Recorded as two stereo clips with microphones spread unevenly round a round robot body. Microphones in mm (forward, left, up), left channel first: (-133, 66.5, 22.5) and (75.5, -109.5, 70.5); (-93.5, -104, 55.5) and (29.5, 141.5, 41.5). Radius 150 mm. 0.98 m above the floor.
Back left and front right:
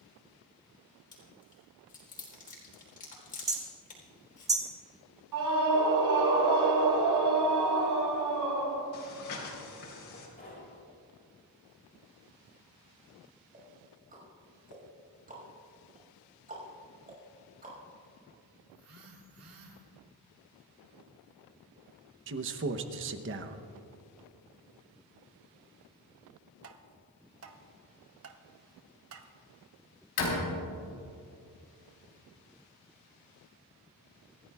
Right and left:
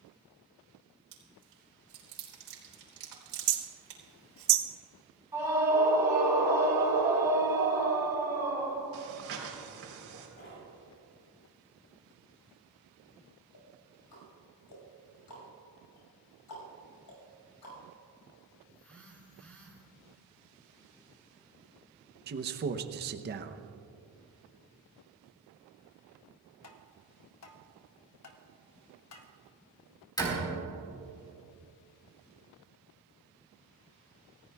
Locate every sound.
1.1 s chewing: 75° left, 3.5 m
3.5 s hammering: 35° left, 0.9 m
5.3 s a scream: 15° right, 5 m
8.9 s breathing: 100° left, 4 m
10.4 s knocking: 160° right, 6.5 m
13.5 s ticking: 100° right, 5.5 m
18.7 s a phone buzzing: 30° right, 3.5 m
22.3 s a man speaking: 10° left, 0.8 m
26.6 s tapping: 80° right, 1.1 m
30.2 s a door slam: 170° left, 4.5 m